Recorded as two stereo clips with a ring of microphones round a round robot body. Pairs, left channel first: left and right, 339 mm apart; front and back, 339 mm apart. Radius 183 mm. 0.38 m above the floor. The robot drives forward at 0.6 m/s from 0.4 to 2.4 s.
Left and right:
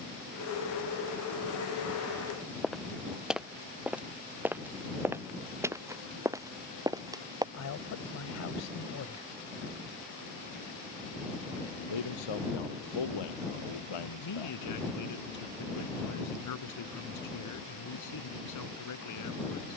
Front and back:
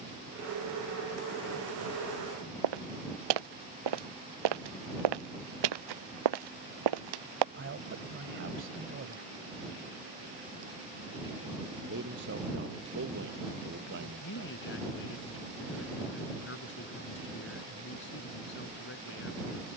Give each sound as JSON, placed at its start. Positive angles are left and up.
{"t": 2.6, "sound": "footsteps", "azimuth_deg": 180}
{"t": 7.5, "sound": "a man speaking", "azimuth_deg": 130}
{"t": 11.7, "sound": "a man speaking", "azimuth_deg": 115}
{"t": 14.0, "sound": "a man speaking", "azimuth_deg": 60}